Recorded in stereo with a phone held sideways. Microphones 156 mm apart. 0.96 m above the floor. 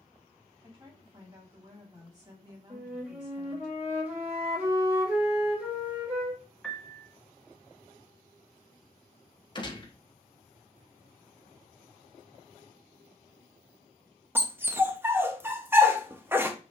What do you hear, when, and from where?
0.6 s a woman speaking: 25° right (ahead or behind), 2 m
2.7 s a flute: 10° right (ahead or behind), 1.8 m
6.6 s a piano: centre (ahead or behind), 0.7 m
9.6 s a gunshot: 30° left (ahead or behind), 0.8 m
14.3 s a dog barking: 15° right (ahead or behind), 0.5 m